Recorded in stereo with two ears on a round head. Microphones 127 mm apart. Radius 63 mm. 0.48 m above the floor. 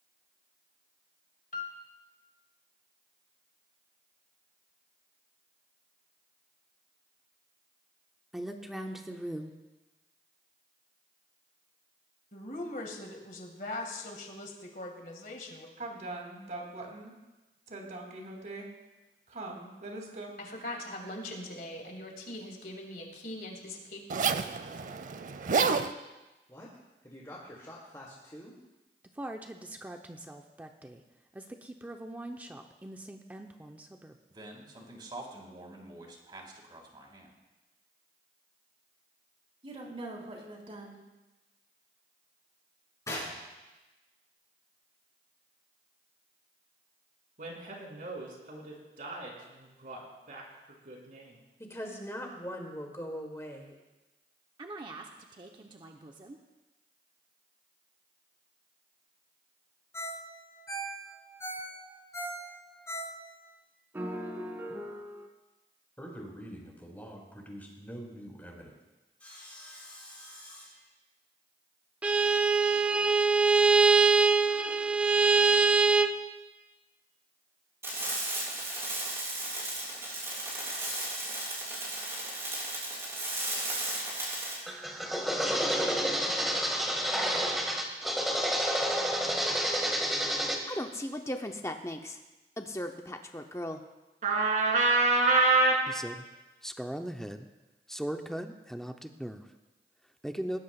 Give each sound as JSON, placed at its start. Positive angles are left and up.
{"t": 1.5, "sound": "a piano", "side_deg": 55, "distance_m": 2.0}
{"t": 8.3, "sound": "a woman speaking", "side_deg": 0, "distance_m": 1.0}
{"t": 12.3, "sound": "a woman speaking", "side_deg": 55, "distance_m": 1.9}
{"t": 15.8, "sound": "a woman speaking", "side_deg": -55, "distance_m": 3.5}
{"t": 20.4, "sound": "a woman speaking", "side_deg": 65, "distance_m": 3.0}
{"t": 24.1, "sound": "a zipper", "side_deg": -55, "distance_m": 0.6}
{"t": 26.5, "sound": "a man speaking", "side_deg": 20, "distance_m": 1.9}
{"t": 29.0, "sound": "a woman speaking", "side_deg": -10, "distance_m": 0.8}
{"t": 34.3, "sound": "a man speaking", "side_deg": -30, "distance_m": 3.5}
{"t": 39.6, "sound": "a woman speaking", "side_deg": -40, "distance_m": 4.0}
{"t": 43.1, "sound": "knocking", "side_deg": 20, "distance_m": 5.0}
{"t": 47.4, "sound": "a man speaking", "side_deg": -60, "distance_m": 4.5}
{"t": 51.6, "sound": "a woman speaking", "side_deg": 20, "distance_m": 1.9}
{"t": 54.6, "sound": "a woman speaking", "side_deg": -30, "distance_m": 0.9}
{"t": 59.9, "sound": "a ringtone", "side_deg": 20, "distance_m": 2.5}
{"t": 63.9, "sound": "a piano", "side_deg": -15, "distance_m": 1.5}
{"t": 66.0, "sound": "a man speaking", "side_deg": 10, "distance_m": 3.5}
{"t": 69.2, "sound": "sawing", "side_deg": 10, "distance_m": 7.5}
{"t": 72.0, "sound": "a violin", "side_deg": -10, "distance_m": 0.6}
{"t": 77.8, "sound": "frying", "side_deg": -20, "distance_m": 6.5}
{"t": 84.7, "sound": "a drill", "side_deg": 0, "distance_m": 1.9}
{"t": 90.7, "sound": "a woman speaking", "side_deg": 20, "distance_m": 0.7}
{"t": 94.2, "sound": "a trumpet", "side_deg": -50, "distance_m": 2.5}
{"t": 95.9, "sound": "a man speaking", "side_deg": 5, "distance_m": 0.7}